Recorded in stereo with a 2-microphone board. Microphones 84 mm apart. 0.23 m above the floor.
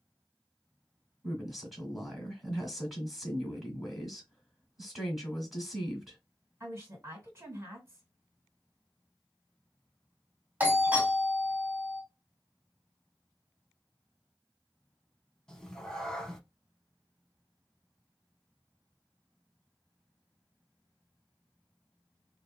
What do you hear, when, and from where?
1.2 s a woman speaking: centre (ahead or behind), 1.4 m
6.6 s a woman speaking: 30° right (ahead or behind), 1.9 m
10.6 s a doorbell: 20° right (ahead or behind), 1.6 m
15.5 s a cat meowing: 10° left (ahead or behind), 0.6 m